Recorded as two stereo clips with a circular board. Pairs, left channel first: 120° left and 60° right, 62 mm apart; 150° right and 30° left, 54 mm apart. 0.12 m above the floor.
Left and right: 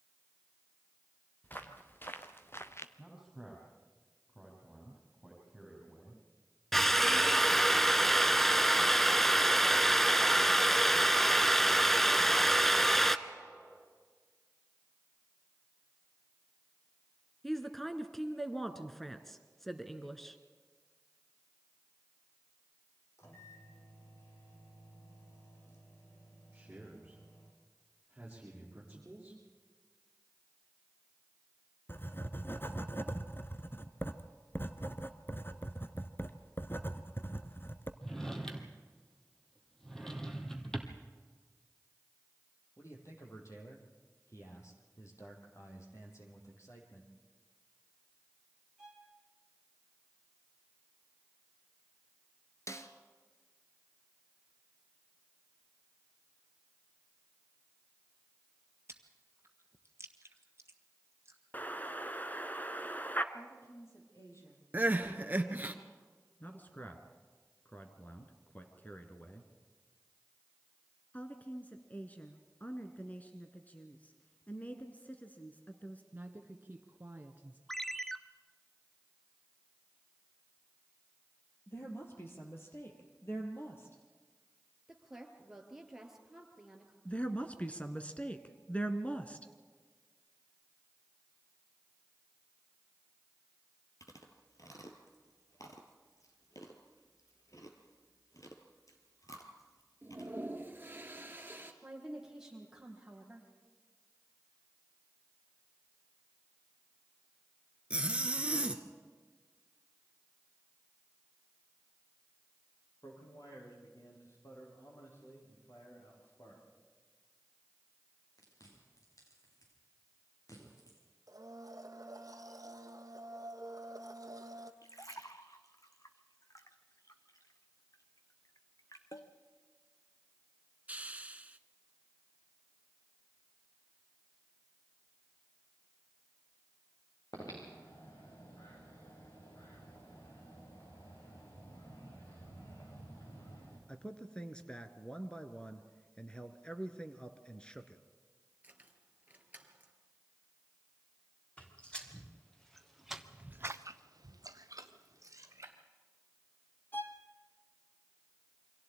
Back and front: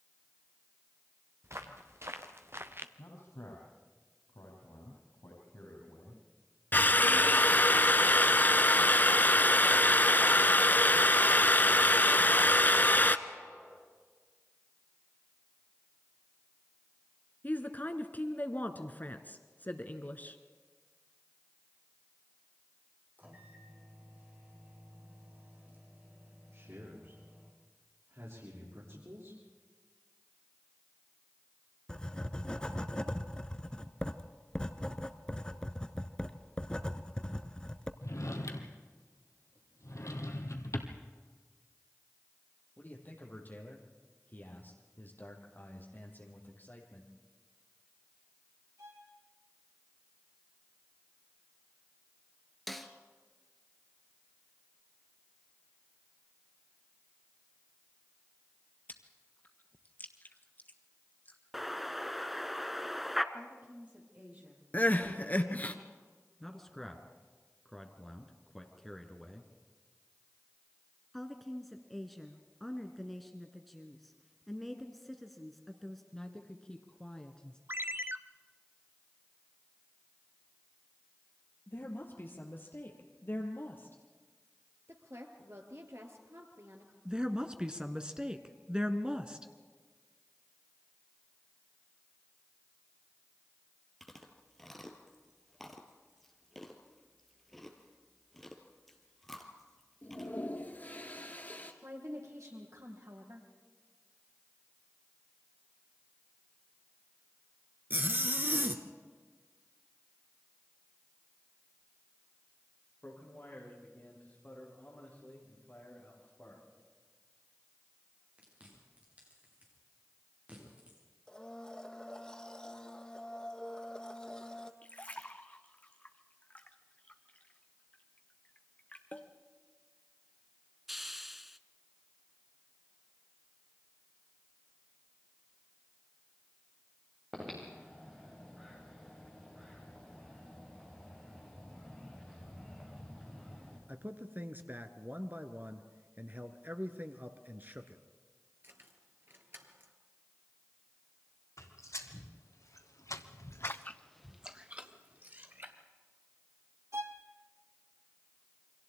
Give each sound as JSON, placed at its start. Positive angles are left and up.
{"t": 1.4, "sound": "footsteps", "azimuth_deg": 60, "distance_m": 2.5}
{"t": 3.0, "sound": "a man speaking", "azimuth_deg": -145, "distance_m": 5.5}
{"t": 6.7, "sound": "a drill", "azimuth_deg": -160, "distance_m": 0.6}
{"t": 17.4, "sound": "a woman speaking", "azimuth_deg": -155, "distance_m": 1.2}
{"t": 23.2, "sound": "a microwave", "azimuth_deg": 80, "distance_m": 3.5}
{"t": 26.5, "sound": "a man speaking", "azimuth_deg": 10, "distance_m": 6.5}
{"t": 31.9, "sound": "writing", "azimuth_deg": 145, "distance_m": 0.9}
{"t": 38.0, "sound": "a drawer", "azimuth_deg": -160, "distance_m": 1.9}
{"t": 42.8, "sound": "a man speaking", "azimuth_deg": 155, "distance_m": 3.5}
{"t": 48.8, "sound": "a violin", "azimuth_deg": 20, "distance_m": 6.0}
{"t": 52.7, "sound": "a snare drum", "azimuth_deg": 120, "distance_m": 1.4}
{"t": 58.9, "sound": "chewing", "azimuth_deg": -100, "distance_m": 1.4}
{"t": 61.5, "sound": "an explosion", "azimuth_deg": 115, "distance_m": 0.9}
{"t": 63.3, "sound": "a woman speaking", "azimuth_deg": 85, "distance_m": 4.5}
{"t": 64.7, "sound": "crying", "azimuth_deg": -110, "distance_m": 1.2}
{"t": 66.4, "sound": "a man speaking", "azimuth_deg": 125, "distance_m": 1.9}
{"t": 71.1, "sound": "a woman speaking", "azimuth_deg": 125, "distance_m": 1.2}
{"t": 76.1, "sound": "a woman speaking", "azimuth_deg": -90, "distance_m": 1.3}
{"t": 77.7, "sound": "a ringtone", "azimuth_deg": 40, "distance_m": 0.7}
{"t": 81.7, "sound": "a woman speaking", "azimuth_deg": 165, "distance_m": 2.5}
{"t": 84.9, "sound": "a woman speaking", "azimuth_deg": 20, "distance_m": 2.5}
{"t": 87.0, "sound": "a woman speaking", "azimuth_deg": 80, "distance_m": 1.2}
{"t": 94.0, "sound": "chewing", "azimuth_deg": 120, "distance_m": 2.5}
{"t": 100.0, "sound": "a toilet flushing", "azimuth_deg": -110, "distance_m": 1.8}
{"t": 101.8, "sound": "a woman speaking", "azimuth_deg": 20, "distance_m": 5.0}
{"t": 107.9, "sound": "a zipper", "azimuth_deg": 0, "distance_m": 1.2}
{"t": 113.0, "sound": "a man speaking", "azimuth_deg": 150, "distance_m": 8.0}
{"t": 118.4, "sound": "chewing", "azimuth_deg": 95, "distance_m": 8.5}
{"t": 121.3, "sound": "a blender", "azimuth_deg": -75, "distance_m": 1.3}
{"t": 124.8, "sound": "a splash", "azimuth_deg": 145, "distance_m": 1.6}
{"t": 130.9, "sound": "a hiss", "azimuth_deg": -50, "distance_m": 0.6}
{"t": 137.3, "sound": "breathing", "azimuth_deg": 115, "distance_m": 6.0}
{"t": 143.9, "sound": "a man speaking", "azimuth_deg": 55, "distance_m": 1.3}
{"t": 148.6, "sound": "keys jangling", "azimuth_deg": -5, "distance_m": 1.7}
{"t": 151.6, "sound": "footsteps", "azimuth_deg": -170, "distance_m": 3.5}
{"t": 156.9, "sound": "a violin", "azimuth_deg": 65, "distance_m": 1.0}